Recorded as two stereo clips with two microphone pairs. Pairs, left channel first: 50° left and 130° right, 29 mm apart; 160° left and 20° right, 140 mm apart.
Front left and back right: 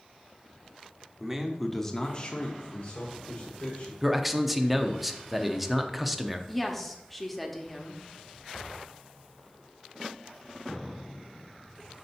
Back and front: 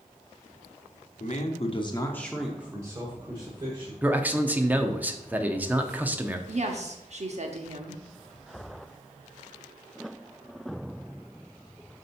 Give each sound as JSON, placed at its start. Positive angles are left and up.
{"t": 1.2, "sound": "a man speaking", "azimuth_deg": 160, "distance_m": 1.0}
{"t": 4.0, "sound": "a man speaking", "azimuth_deg": -65, "distance_m": 0.6}
{"t": 6.5, "sound": "a woman speaking", "azimuth_deg": -40, "distance_m": 1.0}